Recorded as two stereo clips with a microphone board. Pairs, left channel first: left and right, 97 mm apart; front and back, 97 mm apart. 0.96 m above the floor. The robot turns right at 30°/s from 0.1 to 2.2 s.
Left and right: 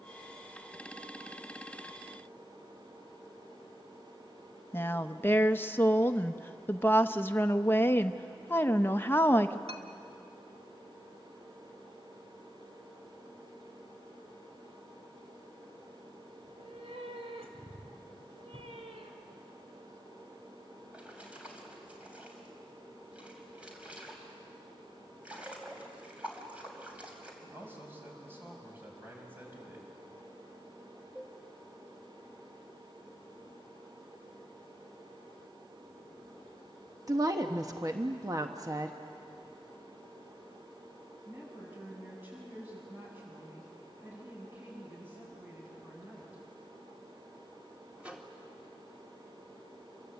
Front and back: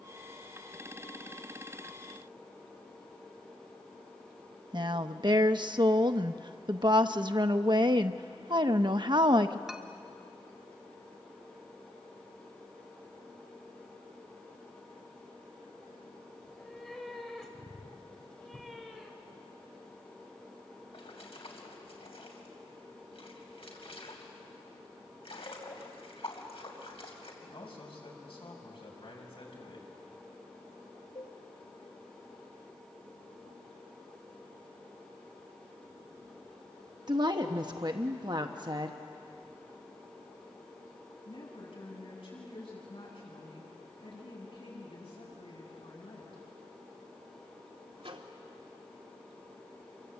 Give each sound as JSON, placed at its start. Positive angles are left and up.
{"t": 4.7, "sound": "a woman speaking", "azimuth_deg": 155, "distance_m": 0.8}
{"t": 9.7, "sound": "a man speaking", "azimuth_deg": -95, "distance_m": 1.9}
{"t": 16.4, "sound": "a cat meowing", "azimuth_deg": -85, "distance_m": 2.5}
{"t": 20.9, "sound": "a splash", "azimuth_deg": -15, "distance_m": 3.5}
{"t": 27.4, "sound": "a man speaking", "azimuth_deg": -20, "distance_m": 6.0}
{"t": 31.1, "sound": "a cowbell", "azimuth_deg": -15, "distance_m": 5.5}
{"t": 37.1, "sound": "a woman speaking", "azimuth_deg": -140, "distance_m": 1.1}
{"t": 41.2, "sound": "a woman speaking", "azimuth_deg": -20, "distance_m": 8.5}
{"t": 48.0, "sound": "a microwave", "azimuth_deg": -165, "distance_m": 2.0}